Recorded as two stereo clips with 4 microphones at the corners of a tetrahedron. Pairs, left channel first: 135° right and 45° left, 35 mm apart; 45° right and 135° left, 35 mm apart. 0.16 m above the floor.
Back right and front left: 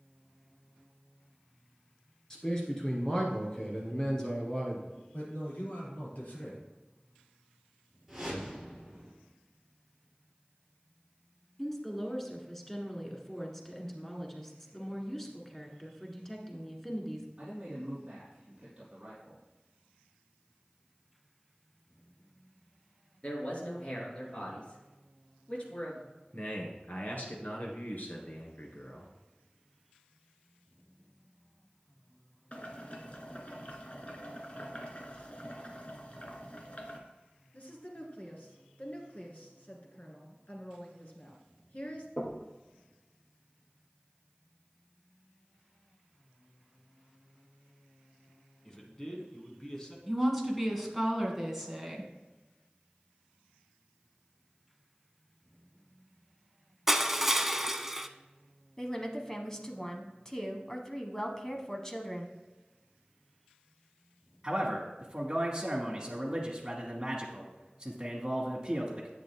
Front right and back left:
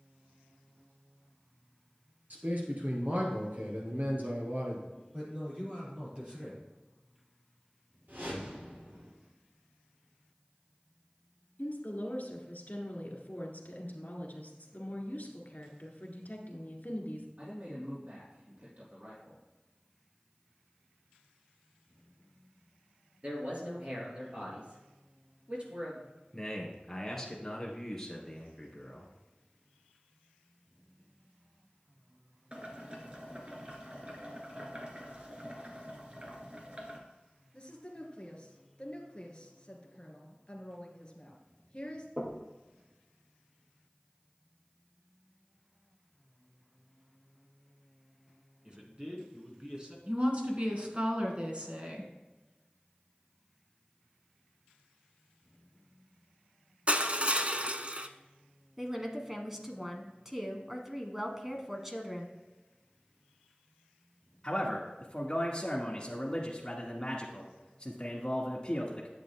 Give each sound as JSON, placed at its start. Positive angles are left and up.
{"t": 2.3, "sound": "a man speaking", "azimuth_deg": 160, "distance_m": 2.0}
{"t": 5.1, "sound": "a man speaking", "azimuth_deg": -170, "distance_m": 4.5}
{"t": 8.1, "sound": "a whoosh", "azimuth_deg": 125, "distance_m": 4.5}
{"t": 11.6, "sound": "a woman speaking", "azimuth_deg": -60, "distance_m": 1.8}
{"t": 17.4, "sound": "a man speaking", "azimuth_deg": 115, "distance_m": 4.5}
{"t": 23.2, "sound": "a man speaking", "azimuth_deg": 180, "distance_m": 3.0}
{"t": 26.3, "sound": "a man speaking", "azimuth_deg": -125, "distance_m": 2.5}
{"t": 32.5, "sound": "boiling", "azimuth_deg": -175, "distance_m": 1.8}
{"t": 37.5, "sound": "a woman speaking", "azimuth_deg": -100, "distance_m": 2.0}
{"t": 42.2, "sound": "knocking", "azimuth_deg": -170, "distance_m": 2.5}
{"t": 48.6, "sound": "a man speaking", "azimuth_deg": 170, "distance_m": 1.9}
{"t": 50.1, "sound": "a woman speaking", "azimuth_deg": 130, "distance_m": 1.9}
{"t": 56.9, "sound": "crushing", "azimuth_deg": 120, "distance_m": 0.6}
{"t": 58.8, "sound": "a woman speaking", "azimuth_deg": -165, "distance_m": 1.1}
{"t": 64.4, "sound": "a man speaking", "azimuth_deg": -10, "distance_m": 1.2}